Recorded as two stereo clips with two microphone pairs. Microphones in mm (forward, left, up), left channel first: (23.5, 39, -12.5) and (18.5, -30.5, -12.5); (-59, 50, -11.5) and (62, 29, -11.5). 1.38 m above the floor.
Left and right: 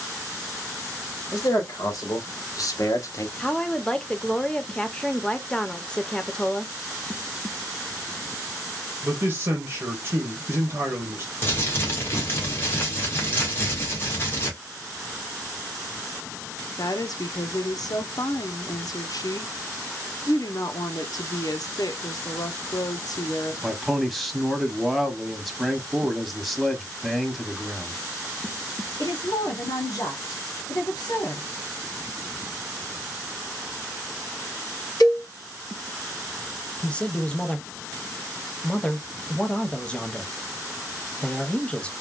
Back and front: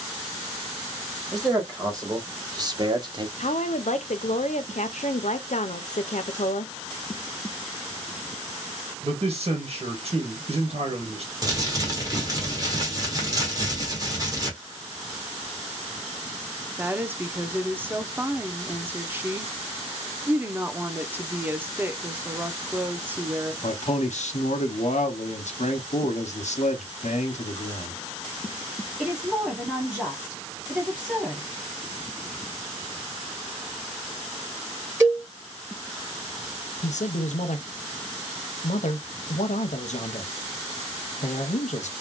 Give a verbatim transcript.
Is there a constable to spare to take... How I would like the glory of capturing Black Donald, said Capitola. But this censure, too, is entirely misplaced. That is because it is so fine, answered she. We do not want it to be as thick as the rough clothes you wear. My pony snorted wildly and sprang forward as the sledge banged to the ground. It is more than unjust. It is absurd. He said to his mother, Mother, what are those yonder? They are angels,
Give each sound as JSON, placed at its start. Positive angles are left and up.
{"t": 1.3, "sound": "a man speaking", "azimuth_deg": 50, "distance_m": 1.6}
{"t": 3.4, "sound": "a woman speaking", "azimuth_deg": 160, "distance_m": 0.5}
{"t": 9.0, "sound": "a man speaking", "azimuth_deg": -35, "distance_m": 1.0}
{"t": 11.4, "sound": "crumpling", "azimuth_deg": 40, "distance_m": 1.4}
{"t": 16.8, "sound": "a woman speaking", "azimuth_deg": 65, "distance_m": 0.6}
{"t": 23.6, "sound": "a man speaking", "azimuth_deg": 175, "distance_m": 0.8}
{"t": 29.0, "sound": "a woman speaking", "azimuth_deg": 75, "distance_m": 1.1}
{"t": 35.0, "sound": "a cowbell", "azimuth_deg": 60, "distance_m": 1.6}
{"t": 36.8, "sound": "a man speaking", "azimuth_deg": 155, "distance_m": 0.6}